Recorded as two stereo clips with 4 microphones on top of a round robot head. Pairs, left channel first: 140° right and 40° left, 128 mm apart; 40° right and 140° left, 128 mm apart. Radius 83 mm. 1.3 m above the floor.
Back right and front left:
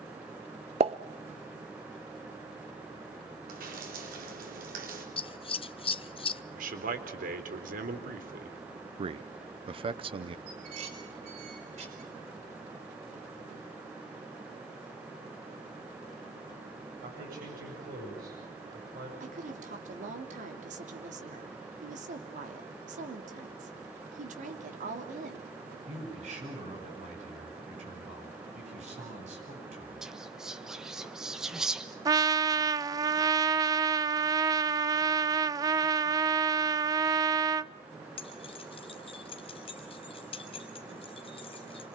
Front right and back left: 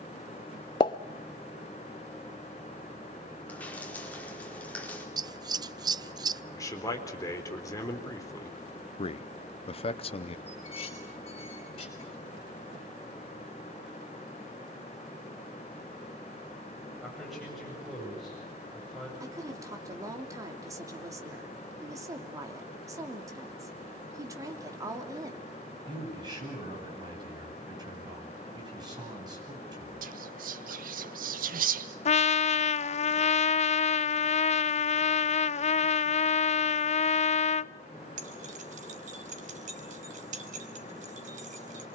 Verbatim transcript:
We should like today to examine briefly three effects on the After changing clothes, I could have talked a long time to such a listener. He was so quiet, so intense. He drank it all in. You would be sure of it, my dear, returned Bob, if you saw and spoke to him.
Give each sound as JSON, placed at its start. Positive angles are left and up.
{"t": 0.8, "sound": "a pop", "azimuth_deg": 5, "distance_m": 0.7}
{"t": 3.5, "sound": "dripping", "azimuth_deg": 35, "distance_m": 4.5}
{"t": 5.2, "sound": "scissors", "azimuth_deg": -170, "distance_m": 0.5}
{"t": 6.5, "sound": "a man speaking", "azimuth_deg": 25, "distance_m": 3.5}
{"t": 9.0, "sound": "a man speaking", "azimuth_deg": 0, "distance_m": 0.8}
{"t": 10.5, "sound": "dishes clattering", "azimuth_deg": 10, "distance_m": 6.5}
{"t": 17.0, "sound": "a man speaking", "azimuth_deg": 50, "distance_m": 8.5}
{"t": 19.2, "sound": "a woman speaking", "azimuth_deg": 70, "distance_m": 3.0}
{"t": 25.9, "sound": "a man speaking", "azimuth_deg": 80, "distance_m": 9.5}
{"t": 30.0, "sound": "whispering", "azimuth_deg": 130, "distance_m": 1.3}
{"t": 32.0, "sound": "a trumpet", "azimuth_deg": -20, "distance_m": 0.6}
{"t": 38.2, "sound": "keys jangling", "azimuth_deg": 170, "distance_m": 4.0}